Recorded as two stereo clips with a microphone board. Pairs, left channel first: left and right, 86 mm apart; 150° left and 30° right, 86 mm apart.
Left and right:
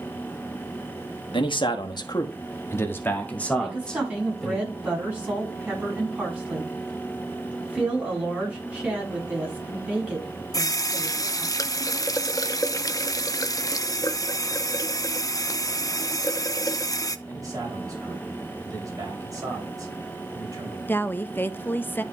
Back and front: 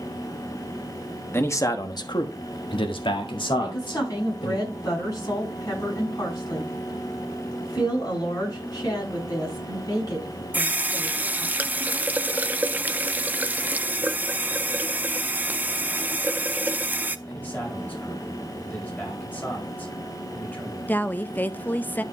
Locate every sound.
1.3 s a man speaking: 90° left, 1.2 m; by 4.6 s 175° left, 2.5 m
3.6 s a woman speaking: 165° right, 6.5 m
10.5 s a running tap: 40° left, 0.5 m
17.3 s a man speaking: 140° right, 4.5 m
20.9 s a woman speaking: 115° left, 0.6 m